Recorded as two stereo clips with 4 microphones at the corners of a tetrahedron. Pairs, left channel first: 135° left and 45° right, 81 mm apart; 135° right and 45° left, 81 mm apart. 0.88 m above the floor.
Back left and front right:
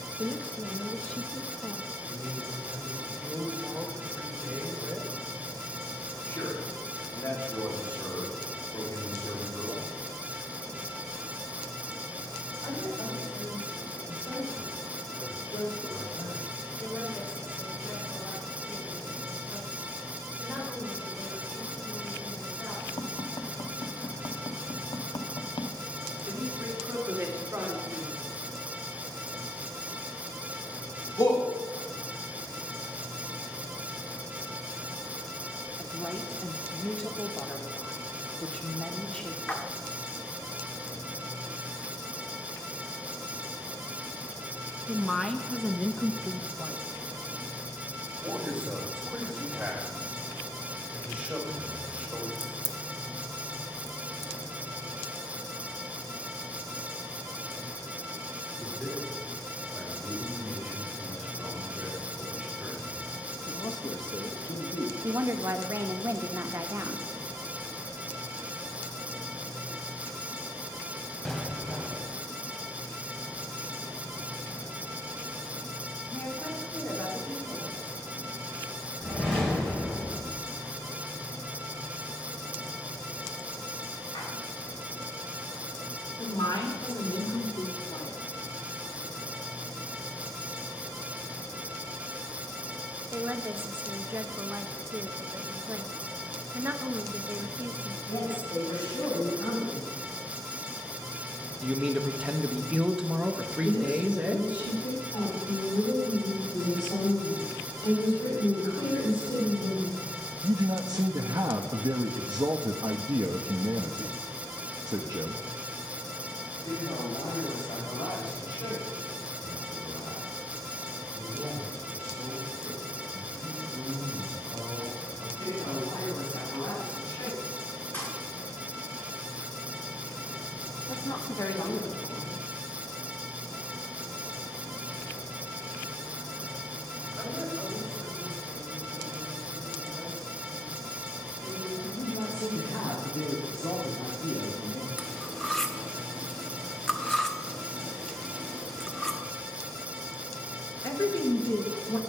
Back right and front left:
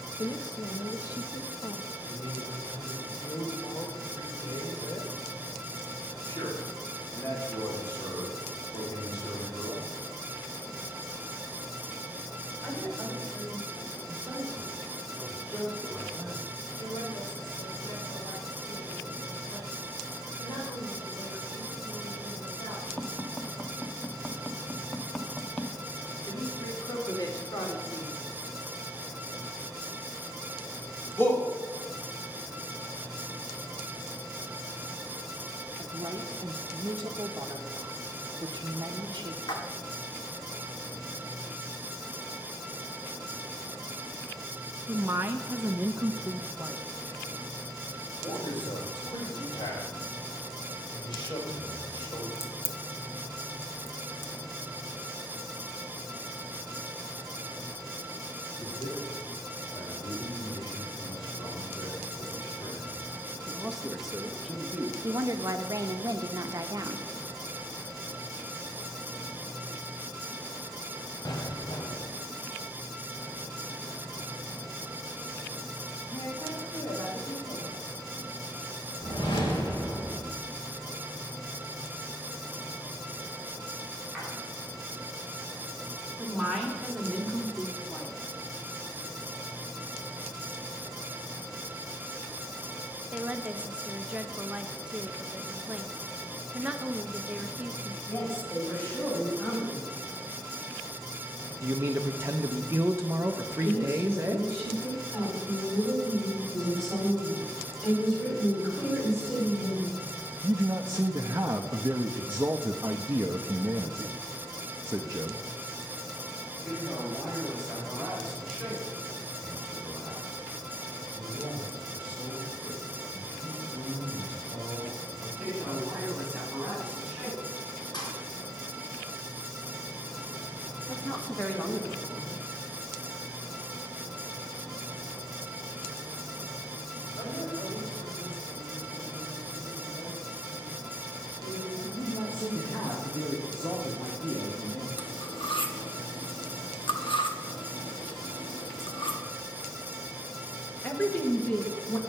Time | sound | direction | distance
0.2 | a woman speaking | 155° right | 0.9 m
2.0 | a man speaking | 125° right | 3.5 m
6.3 | a man speaking | 175° right | 2.5 m
12.6 | a woman speaking | 150° left | 5 m
14.1 | a man speaking | 140° left | 3 m
16.8 | a woman speaking | 150° right | 3.5 m
23.0 | tapping | 150° left | 0.8 m
26.2 | a man speaking | 100° right | 2 m
31.2 | a shout | 160° left | 4.5 m
35.8 | a woman speaking | 70° left | 0.9 m
39.5 | a splash | 155° right | 1.0 m
44.9 | a woman speaking | 60° left | 0.5 m
48.2 | a man speaking | 120° right | 4 m
52.4 | a crack | 75° right | 0.9 m
58.6 | a man speaking | 125° right | 2.5 m
63.5 | a man speaking | 135° left | 0.9 m
65.0 | a woman speaking | 5° left | 0.8 m
71.2 | an explosion | 140° right | 1.1 m
76.1 | a woman speaking | 155° right | 2.5 m
79.0 | a whoosh | 145° right | 3.5 m
84.1 | a splash | 140° left | 4.5 m
86.2 | a woman speaking | 130° left | 2.0 m
93.1 | a woman speaking | 20° right | 0.8 m
98.1 | a woman speaking | 160° left | 5 m
101.6 | a man speaking | 15° left | 0.6 m
103.6 | a woman speaking | 140° left | 4.5 m
110.4 | a man speaking | 10° right | 0.6 m
116.6 | a man speaking | 130° left | 4.5 m
121.2 | a man speaking | 165° right | 4 m
125.4 | a man speaking | 130° left | 5 m
127.9 | a thud | 160° right | 4 m
130.9 | a woman speaking | 165° left | 1.5 m
137.2 | a woman speaking | 130° right | 4 m
141.9 | a man speaking | 165° left | 1.5 m
145.0 | cutlery clinking | 140° right | 0.9 m
150.8 | a woman speaking | 165° left | 1.2 m